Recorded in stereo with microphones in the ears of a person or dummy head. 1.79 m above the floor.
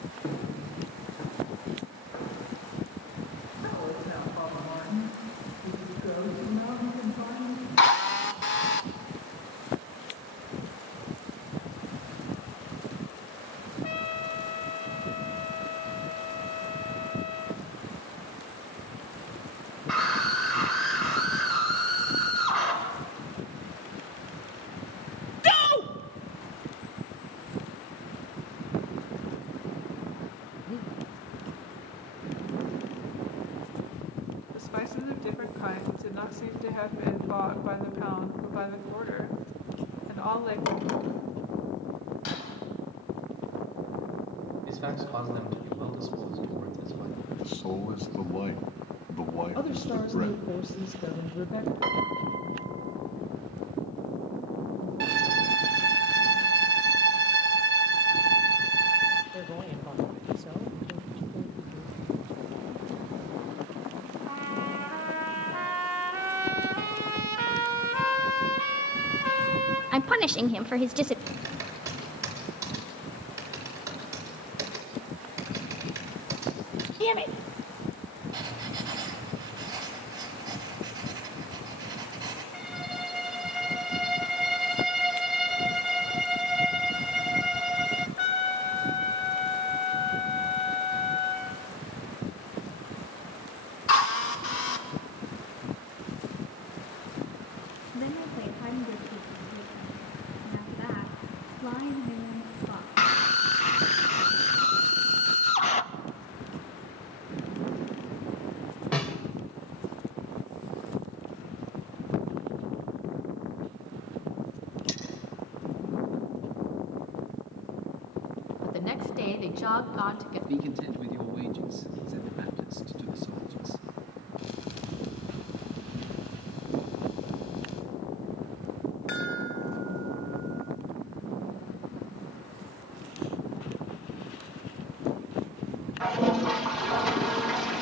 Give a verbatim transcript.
Spices of different kinds did not seem to have been bought by the pound but by the quarter, and all liquid. These facts caused them to be well disposed towards his wife. So is the light. The wife Other is stars the breath. And their forces governed Rebecca. I'm punishing him for his disappearance. Damn it! Then they played hide and go seek and cakes and tricks, and after that, flying man fought. But the next day they jogged on together. Be content with your wages, said the Baptist to the soldiers.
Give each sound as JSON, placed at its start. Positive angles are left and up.
{"t": 0.2, "sound": "footsteps", "side_deg": 15, "distance_m": 2.5}
{"t": 3.6, "sound": "a woman speaking", "side_deg": 60, "distance_m": 6.5}
{"t": 7.8, "sound": "a drill", "side_deg": 55, "distance_m": 0.8}
{"t": 13.8, "sound": "a trumpet", "side_deg": 30, "distance_m": 1.3}
{"t": 19.9, "sound": "a scream", "side_deg": 0, "distance_m": 9.5}
{"t": 25.4, "sound": "a shout", "side_deg": 40, "distance_m": 0.6}
{"t": 30.6, "sound": "breathing", "side_deg": 30, "distance_m": 0.7}
{"t": 34.5, "sound": "a woman speaking", "side_deg": 85, "distance_m": 1.7}
{"t": 40.7, "sound": "a crack", "side_deg": 60, "distance_m": 2.5}
{"t": 42.2, "sound": "breaking glass", "side_deg": 80, "distance_m": 6.0}
{"t": 44.6, "sound": "a man speaking", "side_deg": -20, "distance_m": 7.0}
{"t": 47.3, "sound": "a man speaking", "side_deg": 30, "distance_m": 1.8}
{"t": 49.5, "sound": "a woman speaking", "side_deg": 30, "distance_m": 1.6}
{"t": 51.8, "sound": "a piano", "side_deg": -25, "distance_m": 2.0}
{"t": 55.0, "sound": "a violin", "side_deg": -55, "distance_m": 0.7}
{"t": 59.3, "sound": "a man speaking", "side_deg": 0, "distance_m": 1.8}
{"t": 64.2, "sound": "a trumpet", "side_deg": -15, "distance_m": 4.5}
{"t": 69.9, "sound": "a woman speaking", "side_deg": -5, "distance_m": 0.6}
{"t": 71.3, "sound": "typing on a keyboard", "side_deg": -20, "distance_m": 7.0}
{"t": 77.0, "sound": "a shout", "side_deg": 25, "distance_m": 1.3}
{"t": 78.3, "sound": "writing", "side_deg": -20, "distance_m": 5.0}
{"t": 82.5, "sound": "a violin", "side_deg": -5, "distance_m": 0.8}
{"t": 88.2, "sound": "a trumpet", "side_deg": 40, "distance_m": 7.5}
{"t": 93.9, "sound": "a drill", "side_deg": 65, "distance_m": 3.0}
{"t": 97.9, "sound": "a woman speaking", "side_deg": 60, "distance_m": 2.5}
{"t": 103.0, "sound": "a scream", "side_deg": 35, "distance_m": 0.7}
{"t": 108.9, "sound": "a snare drum", "side_deg": 5, "distance_m": 3.0}
{"t": 114.9, "sound": "cutlery clinking", "side_deg": 30, "distance_m": 5.5}
{"t": 118.6, "sound": "a woman speaking", "side_deg": 75, "distance_m": 1.8}
{"t": 120.5, "sound": "a man speaking", "side_deg": -55, "distance_m": 2.5}
{"t": 124.4, "sound": "a thud", "side_deg": 30, "distance_m": 5.5}
{"t": 129.1, "sound": "a chime", "side_deg": 60, "distance_m": 2.0}
{"t": 136.0, "sound": "a toilet flushing", "side_deg": 0, "distance_m": 3.5}